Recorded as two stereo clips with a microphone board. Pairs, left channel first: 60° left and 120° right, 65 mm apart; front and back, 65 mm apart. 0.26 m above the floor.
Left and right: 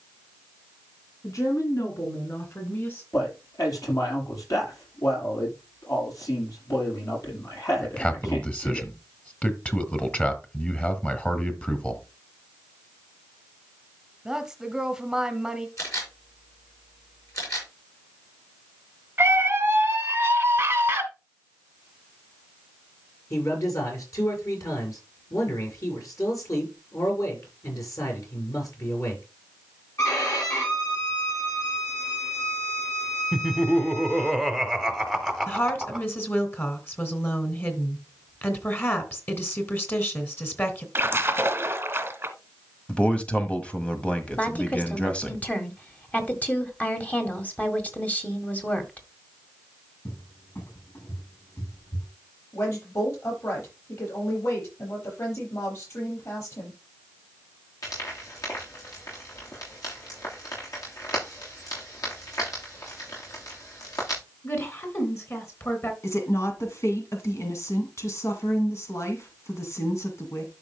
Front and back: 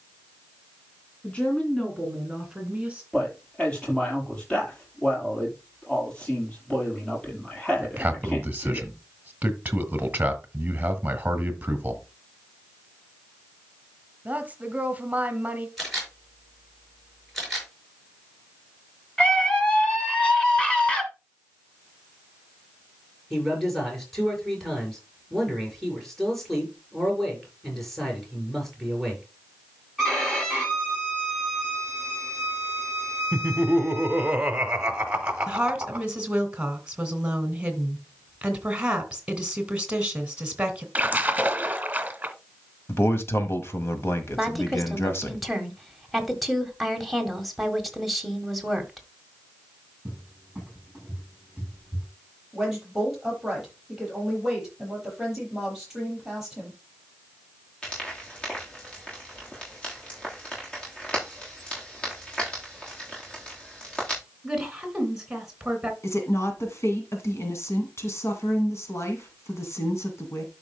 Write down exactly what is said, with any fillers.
The German nobleman offered me a... But as to my uncle's death, well, it all seems boiling up in my head. A capital decision. Stick to it, little chap, and you have my hearty approval. That's the girl for my money. He rubbed his eyes two or three times, wondering if he were still asleep or awake, and decided he must be awake. The heart of Missus Wilcox was alone hidden, and perhaps it is superstitious to speculate. The boys tumbled from their blankets Monte and began Cristo dressing. Looked in turn at the two iron handles by which the machine was worked. Wedged bolt upright, he could only wait and let the frenzied mob stream past him. Good heavens, gasped poor Beck. Is it not the fate of the innocent to suffer in this life for the sins of the wicked?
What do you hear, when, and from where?
1.2 s a woman speaking: 65° left, 2.5 m; by 3.0 s 110° left, 3 m
3.1 s a man speaking: 70° left, 6.5 m
7.8 s a man speaking: 120° left, 1.5 m
14.2 s a woman speaking: 170° left, 1.3 m
15.8 s a camera shutter: 90° left, 5 m
19.2 s a scream: 70° right, 2 m
23.3 s a man speaking: 85° left, 5.5 m
30.0 s a violin: 80° left, 7.5 m
33.3 s laughter: 140° left, 0.9 m
35.5 s a woman speaking: 110° left, 2 m
41.0 s a splash: 130° right, 1.2 m
42.9 s a man speaking: straight ahead, 1.5 m
44.4 s a woman speaking: 95° left, 1.6 m
50.0 s a cupboard door: 105° left, 6.5 m
52.5 s a woman speaking: 95° left, 7.5 m
57.8 s frying: 70° left, 6 m
64.4 s a woman speaking: 100° left, 3.5 m
66.0 s a woman speaking: 35° left, 2 m